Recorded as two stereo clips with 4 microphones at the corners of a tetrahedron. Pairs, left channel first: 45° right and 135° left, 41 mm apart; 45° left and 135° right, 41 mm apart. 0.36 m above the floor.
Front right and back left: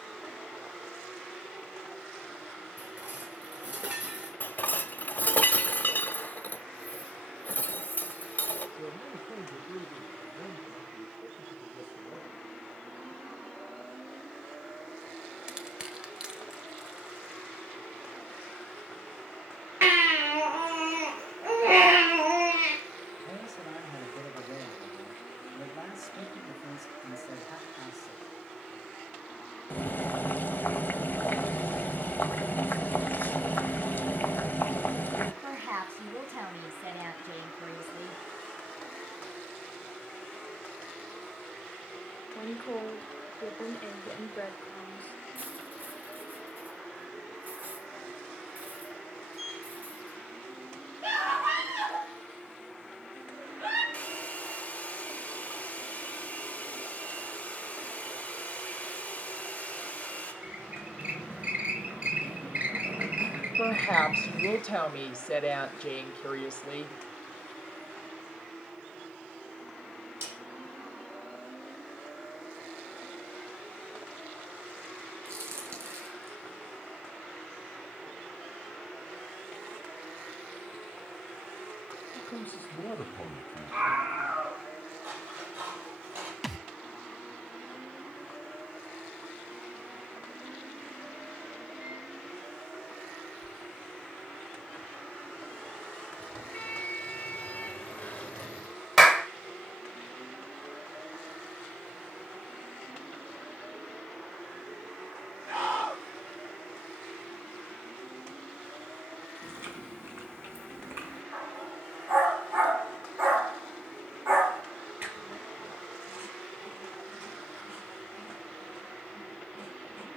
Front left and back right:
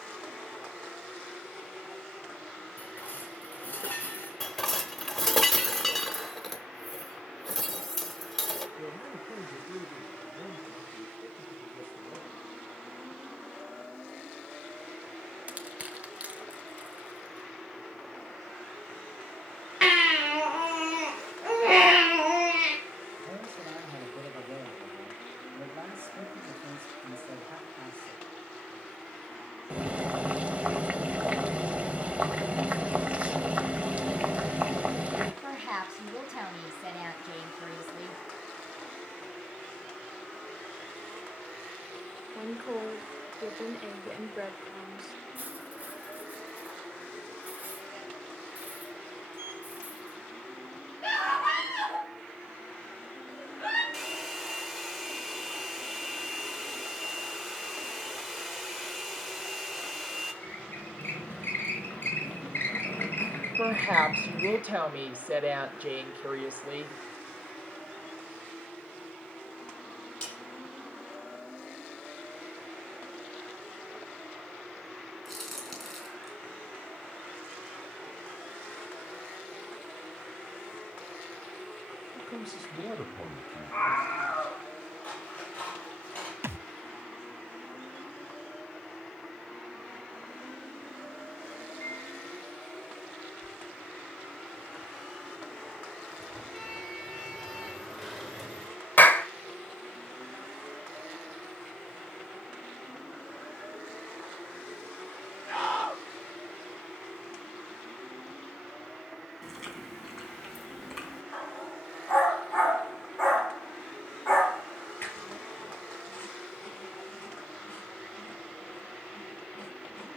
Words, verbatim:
Perhaps you will tell me, said Aunt Jane curiously. One cold, with an egg and breadcrumbs. Perhaps you will tell me, said Aunt Jane curiously. How comes this water pony from?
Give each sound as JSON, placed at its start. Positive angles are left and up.
{"t": 2.8, "sound": "dishes clattering", "azimuth_deg": 95, "distance_m": 3.5}
{"t": 4.4, "sound": "dishes clattering", "azimuth_deg": -40, "distance_m": 1.0}
{"t": 8.8, "sound": "a man speaking", "azimuth_deg": -175, "distance_m": 4.5}
{"t": 15.5, "sound": "crushing", "azimuth_deg": -165, "distance_m": 1.2}
{"t": 19.8, "sound": "a baby crying", "azimuth_deg": 155, "distance_m": 3.5}
{"t": 23.2, "sound": "a man speaking", "azimuth_deg": -130, "distance_m": 3.0}
{"t": 29.7, "sound": "boiling", "azimuth_deg": -75, "distance_m": 0.6}
{"t": 35.4, "sound": "a woman speaking", "azimuth_deg": 155, "distance_m": 2.5}
{"t": 42.4, "sound": "a woman speaking", "azimuth_deg": -65, "distance_m": 1.6}
{"t": 45.4, "sound": "cutlery clinking", "azimuth_deg": 175, "distance_m": 3.0}
{"t": 49.3, "sound": "a sliding door", "azimuth_deg": -145, "distance_m": 4.0}
{"t": 51.0, "sound": "a scream", "azimuth_deg": 115, "distance_m": 8.5}
{"t": 53.9, "sound": "a hair dryer", "azimuth_deg": -50, "distance_m": 1.5}
{"t": 60.4, "sound": "a squeak", "azimuth_deg": 90, "distance_m": 4.0}
{"t": 63.6, "sound": "a woman speaking", "azimuth_deg": -100, "distance_m": 1.4}
{"t": 70.2, "sound": "a snare drum", "azimuth_deg": 110, "distance_m": 6.5}
{"t": 75.2, "sound": "a crack", "azimuth_deg": 130, "distance_m": 3.5}
{"t": 82.1, "sound": "a man speaking", "azimuth_deg": -45, "distance_m": 1.5}
{"t": 83.7, "sound": "a scream", "azimuth_deg": 90, "distance_m": 3.5}
{"t": 85.0, "sound": "scissors", "azimuth_deg": 100, "distance_m": 9.5}
{"t": 86.4, "sound": "a thud", "azimuth_deg": -135, "distance_m": 0.5}
{"t": 91.8, "sound": "a microwave", "azimuth_deg": 80, "distance_m": 3.0}
{"t": 93.4, "sound": "a sliding door", "azimuth_deg": -45, "distance_m": 1.6}
{"t": 99.0, "sound": "a clap", "azimuth_deg": 50, "distance_m": 1.4}
{"t": 105.5, "sound": "a scream", "azimuth_deg": 115, "distance_m": 7.5}
{"t": 109.4, "sound": "chewing", "azimuth_deg": 135, "distance_m": 3.0}
{"t": 111.3, "sound": "a dog barking", "azimuth_deg": 115, "distance_m": 8.5}
{"t": 115.0, "sound": "a squeak", "azimuth_deg": 95, "distance_m": 4.5}